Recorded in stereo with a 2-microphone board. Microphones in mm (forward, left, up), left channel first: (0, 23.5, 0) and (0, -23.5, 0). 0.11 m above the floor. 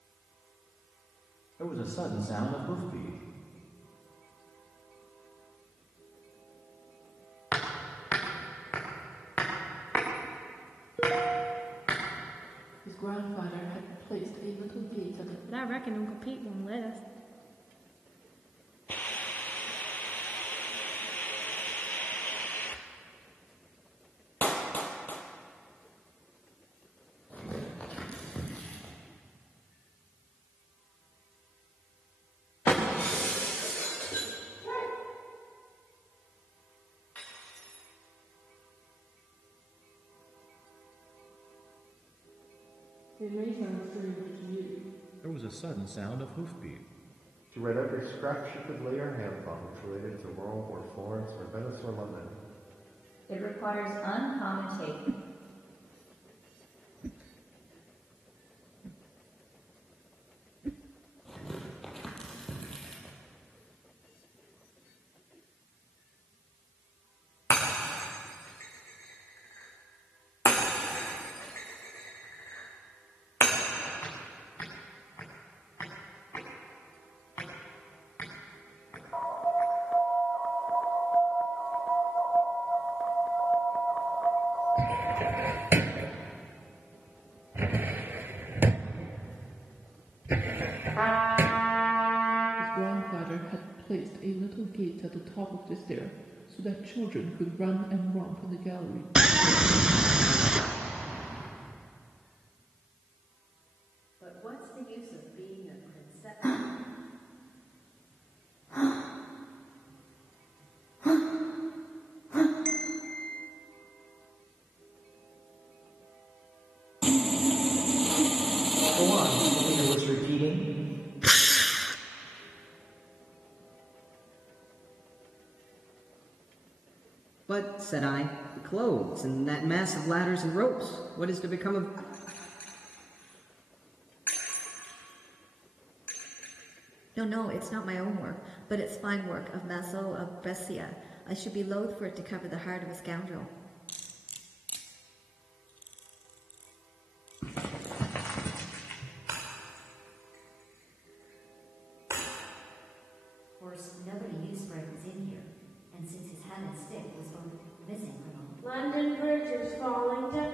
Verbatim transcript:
There was a sudden sound of hoofbeat. His grandfather had placed a little gate at the... But I reckon Uncle Pete won't let us. It may sound strange to you. There was a sudden sound of hoofbeat. She read every scrap she could lay her hands on which related to Rome or Florence or Venice or London. It requires uncommon tape. A little gate at the top of the stair, so that children could run and romp in the gallery. But what's the use of being a princess? Go on, the leader was repeating. But, said I, the clothes and that mass of ladders and ropes, what is to become of... No, no, it's not my own work, but it's fine work of Maso of Brescia. I should be loath for it to cover the heart of a scoundrel. Of course, nobody knew Sprague was in here. And since his hat and stick was both missing from all... London Bridge is falling down.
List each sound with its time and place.
1.6 s a man speaking: 65° left (ahead or behind), 6 m
7.5 s hammering: 35° left (ahead or behind), 6 m
11.0 s a ringtone: 15° left (ahead or behind), 1.0 m
12.8 s a woman speaking: 70° left (ahead or behind), 5 m
15.5 s a woman speaking: 15° left (ahead or behind), 1.4 m
18.9 s a hiss: 45° left (ahead or behind), 1.3 m
24.4 s a clap: 40° left (ahead or behind), 2.5 m
27.3 s tearing paper: 30° left (ahead or behind), 5 m
32.7 s breaking glass: 40° left (ahead or behind), 7.5 m
37.1 s cutlery clinking: 30° left (ahead or behind), 7 m
43.2 s a woman speaking: 70° right (ahead or behind), 6 m
45.2 s a man speaking: 5° left (ahead or behind), 1.7 m
47.5 s a man speaking: 40° right (ahead or behind), 4 m
53.3 s a woman speaking: 40° left (ahead or behind), 4 m
55.1 s a whoosh: 35° right (ahead or behind), 0.7 m
61.2 s tearing paper: 15° left (ahead or behind), 4 m
67.5 s breaking glass: 75° left (ahead or behind), 6 m
74.0 s hammering: 60° left (ahead or behind), 8.5 m
79.1 s an alarm: 10° left (ahead or behind), 1.9 m
84.8 s a cupboard door: 50° right (ahead or behind), 0.8 m
91.0 s a trumpet: 5° right (ahead or behind), 5 m
92.6 s a woman speaking: 5° left (ahead or behind), 1.7 m
99.2 s a scream: 20° right (ahead or behind), 1.1 m
104.2 s a woman speaking: 35° left (ahead or behind), 9 m
106.4 s a gasp: 50° left (ahead or behind), 4.5 m
112.7 s a bell: 15° left (ahead or behind), 0.9 m
117.0 s sawing: 10° right (ahead or behind), 0.7 m
119.0 s a man speaking: 45° right (ahead or behind), 4 m
121.2 s a drill: centre (ahead or behind), 0.5 m
127.5 s a man speaking: 20° left (ahead or behind), 1.4 m
132.0 s a doorbell: 45° left (ahead or behind), 7.5 m
137.2 s a woman speaking: 5° right (ahead or behind), 1.5 m
143.9 s cutlery clinking: 30° left (ahead or behind), 1.8 m
147.4 s crumpling: 60° left (ahead or behind), 2.5 m
149.3 s breaking glass: 80° right, 7 m
153.6 s a woman speaking: 5° right (ahead or behind), 8 m
158.6 s singing: 40° left (ahead or behind), 8.5 m